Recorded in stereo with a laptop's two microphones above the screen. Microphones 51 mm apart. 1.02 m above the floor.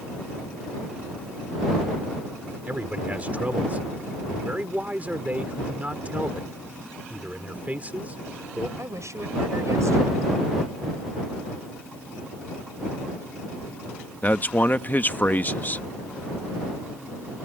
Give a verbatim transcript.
Everybody has troubles. Very wise are they who do not tell them, either in their faces or... I wish you would find our guest. That's one of his phrases.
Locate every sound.
2.7 s a man speaking: 35° right (ahead or behind)
8.8 s a woman speaking: 75° right (ahead or behind)
14.2 s a man speaking: 40° left (ahead or behind)